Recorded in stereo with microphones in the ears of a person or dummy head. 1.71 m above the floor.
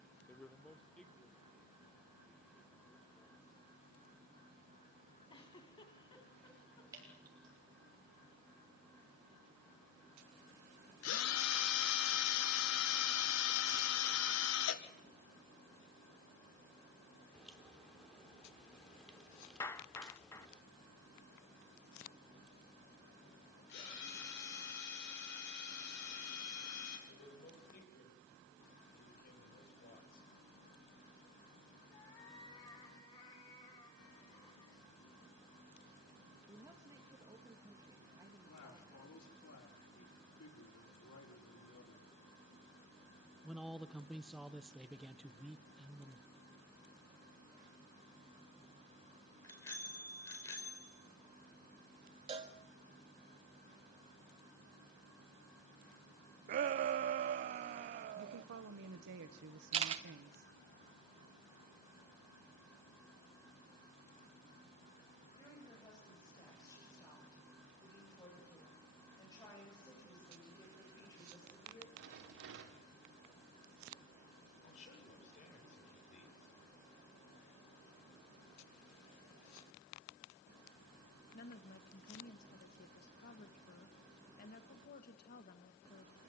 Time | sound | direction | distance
0.3 | a man speaking | 10° left (ahead or behind) | 0.6 m
5.3 | a giggle | 30° left (ahead or behind) | 2.5 m
6.9 | dripping | 25° right (ahead or behind) | 9.5 m
11.0 | a drill | 80° left | 1.5 m
17.3 | a crack | centre (ahead or behind) | 3 m
19.6 | a clap | 20° left (ahead or behind) | 0.7 m
23.7 | a drill | 55° left (ahead or behind) | 8 m
27.1 | a man speaking | 45° left (ahead or behind) | 8 m
31.9 | a cat meowing | 25° left (ahead or behind) | 1.6 m
36.5 | a woman speaking | 25° right (ahead or behind) | 3 m
38.5 | a man speaking | 75° left (ahead or behind) | 5.5 m
43.4 | a man speaking | 5° right (ahead or behind) | 1.0 m
49.4 | a bicycle bell | 15° left (ahead or behind) | 5 m
52.3 | a cowbell | 30° right (ahead or behind) | 1.9 m
56.5 | a shout | 30° right (ahead or behind) | 0.6 m
58.1 | a woman speaking | 55° right (ahead or behind) | 1.3 m
59.7 | a camera shutter | 30° right (ahead or behind) | 0.7 m
65.4 | a woman speaking | 20° left (ahead or behind) | 9 m
72.0 | a rattle | 70° right (ahead or behind) | 3.5 m
74.6 | a man speaking | 40° left (ahead or behind) | 7.5 m
81.3 | a woman speaking | 50° left (ahead or behind) | 2 m